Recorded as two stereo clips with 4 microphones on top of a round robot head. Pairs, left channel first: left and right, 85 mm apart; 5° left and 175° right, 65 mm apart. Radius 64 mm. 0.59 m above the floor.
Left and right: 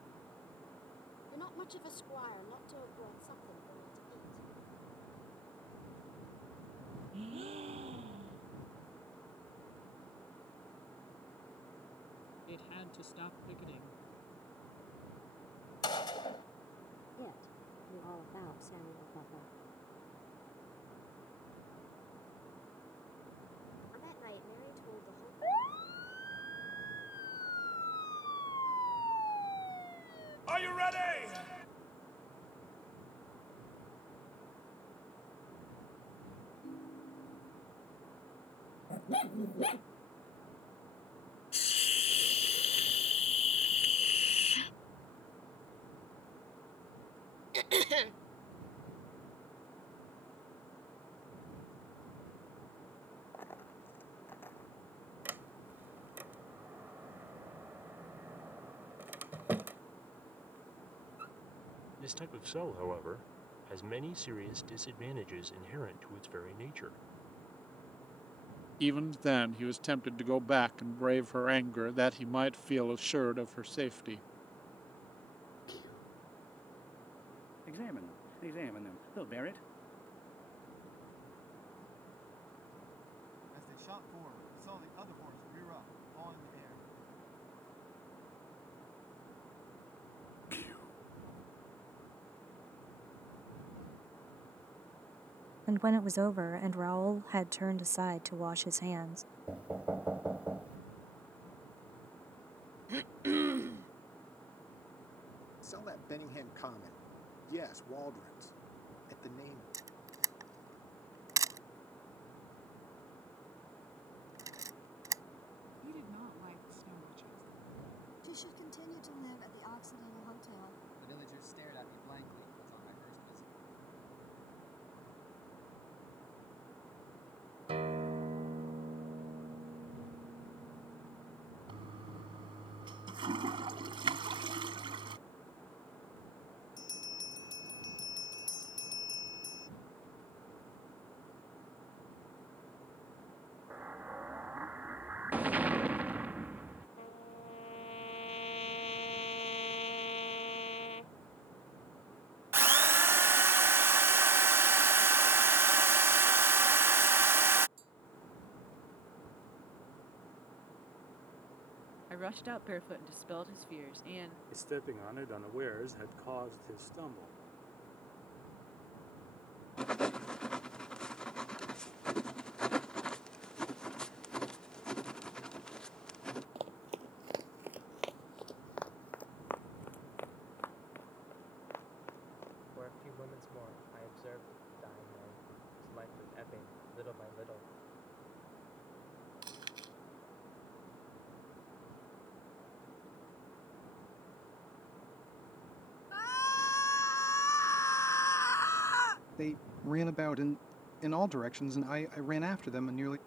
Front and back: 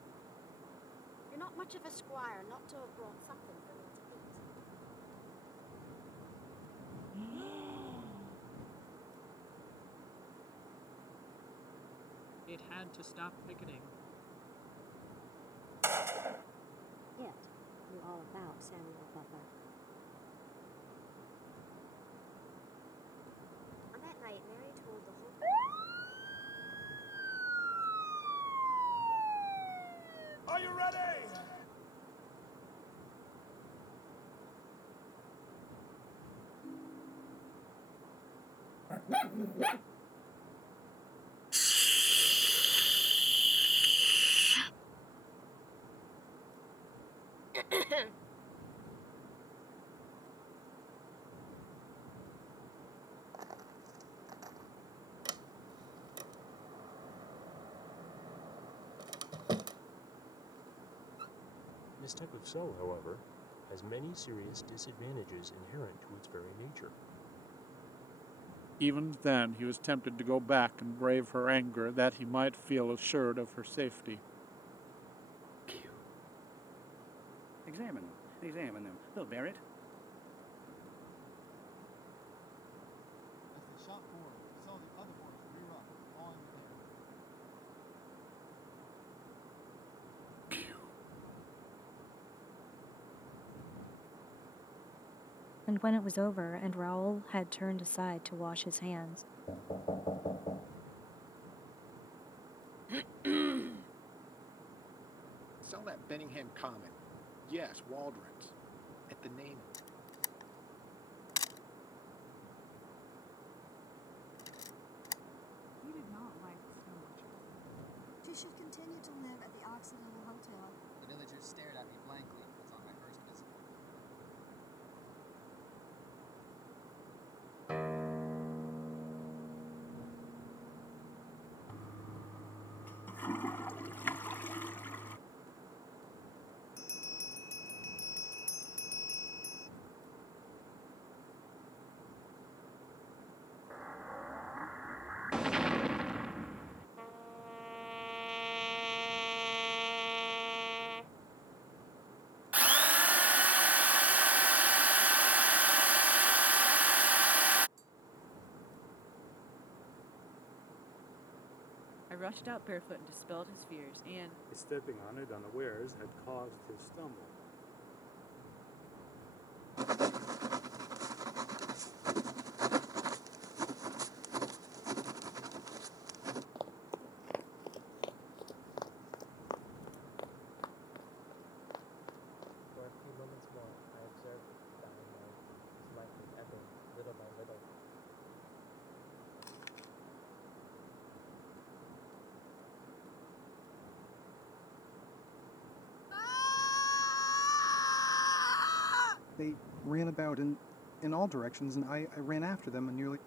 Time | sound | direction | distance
1.3 | a woman speaking | 60° left | ?
7.1 | a gasp | 105° right | ?
12.5 | a woman speaking | 80° left | ?
15.8 | a gunshot | 140° left | ?
17.2 | a woman speaking | 145° left | ?
23.9 | a woman speaking | 145° left | ?
25.4 | a siren | 145° left | ?
30.5 | a shout | 5° left | ?
36.6 | a ringtone | 75° left | ?
38.9 | a dog barking | 80° left | ?
41.5 | a hiss | 100° left | ?
47.5 | throat clearing | 105° right | ?
53.3 | a dropped coin | 160° left | ?
55.2 | a sliding door | 160° right | ?
62.0 | a man speaking | 15° right | ?
68.8 | a man speaking | 175° right | ?
75.7 | whispering | 125° left | ?
77.7 | a man speaking | 145° left | ?
83.5 | a man speaking | 30° right | ?
90.5 | whispering | 140° left | ?
95.7 | a woman speaking | 55° right | ?
99.5 | knocking | 15° right | ?
102.9 | throat clearing | 135° right | ?
105.6 | a man speaking | 130° left | ?
109.7 | a camera shutter | 40° right | ?
115.8 | a woman speaking | 100° right | ?
118.2 | a woman speaking | 45° left | ?
121.0 | a man speaking | 155° left | ?
127.7 | a guitar | 95° right | ?
131.7 | a toilet flushing | 65° right | ?
136.8 | a bell | 55° left | ?
143.7 | an explosion | 115° right | ?
147.0 | a trumpet | 105° left | ?
152.5 | a drill | 130° right | ?
157.8 | tapping | 125° right | ?
162.1 | a woman speaking | 145° right | ?
164.5 | a man speaking | 40° right | ?
169.8 | writing | 170° left | ?
176.6 | running footsteps | 125° right | ?
182.8 | a man speaking | 5° right | ?
189.4 | chewing | 55° right | ?
196.1 | a shout | 30° left | ?
199.4 | a man speaking | 10° left | ?